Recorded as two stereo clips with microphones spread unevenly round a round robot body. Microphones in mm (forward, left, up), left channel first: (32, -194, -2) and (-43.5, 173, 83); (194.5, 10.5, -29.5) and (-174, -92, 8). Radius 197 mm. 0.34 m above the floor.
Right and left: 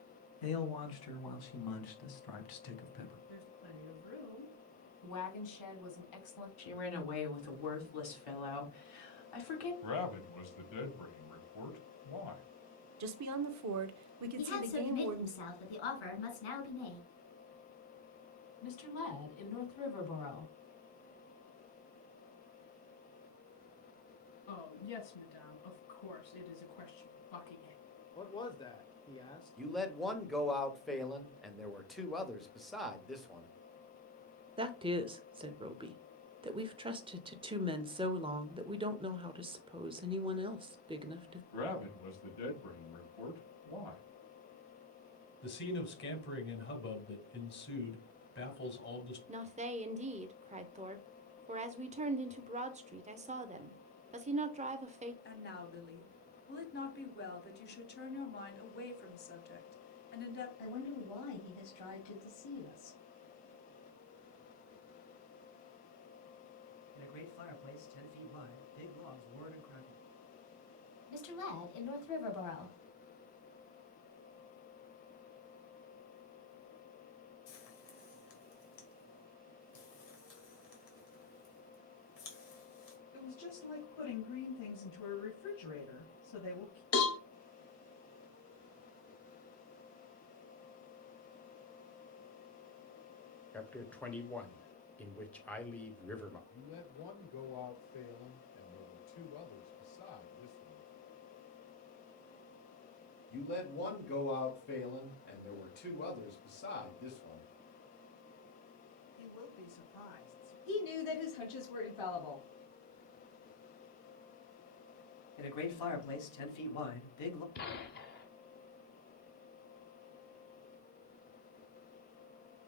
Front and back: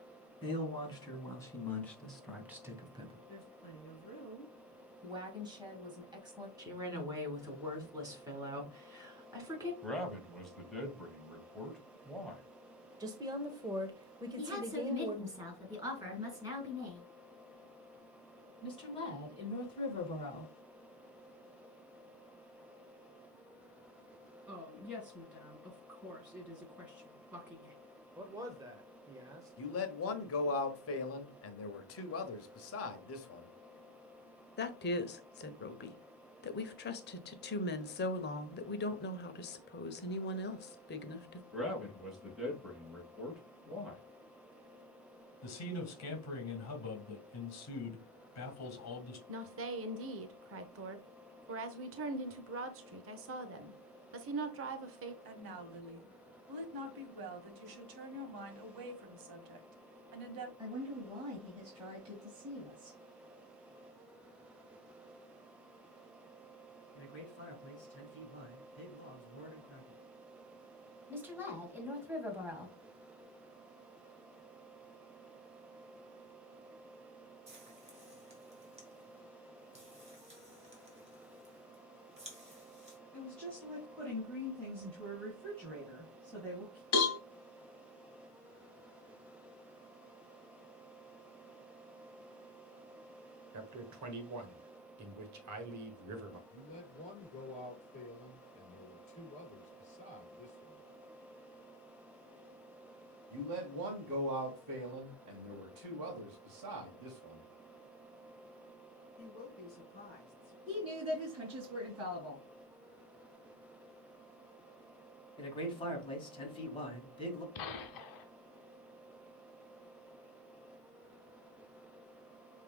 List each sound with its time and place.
0.4 s a man speaking: 60° right, 3.5 m; by 3.2 s 90° right, 1.7 m
3.3 s a woman speaking: 60° right, 4.5 m
5.0 s a woman speaking: 85° right, 3 m
6.6 s a woman speaking: 80° right, 3.5 m
9.8 s a man speaking: 70° right, 2 m
13.0 s a woman speaking: 115° left, 0.9 m
14.4 s a woman speaking: 80° right, 4.5 m
18.6 s a woman speaking: 60° right, 4 m
24.5 s a woman speaking: 75° right, 5 m
28.1 s a man speaking: 80° right, 0.8 m
29.6 s a man speaking: 5° right, 1.1 m
34.6 s a woman speaking: 15° left, 0.9 m
41.5 s a man speaking: 75° right, 3 m
45.4 s a man speaking: 25° right, 2.5 m
49.3 s a woman speaking: straight behind, 0.9 m
55.2 s a woman speaking: 135° right, 2 m
60.6 s a woman speaking: 85° right, 3 m
66.9 s a man speaking: 45° right, 4 m
71.1 s a woman speaking: 75° right, 2.5 m
77.5 s frying: 90° right, 3.5 m
83.1 s a woman speaking: 70° right, 3 m
86.9 s a cowbell: 30° right, 1.4 m
93.5 s a man speaking: 145° right, 1.5 m
96.5 s a man speaking: 55° right, 5 m
103.3 s a man speaking: 130° right, 2 m
109.2 s a woman speaking: 50° right, 4.5 m
110.7 s a woman speaking: 85° right, 2.5 m
115.4 s a man speaking: 55° right, 3 m
117.5 s a gunshot: 20° right, 1.4 m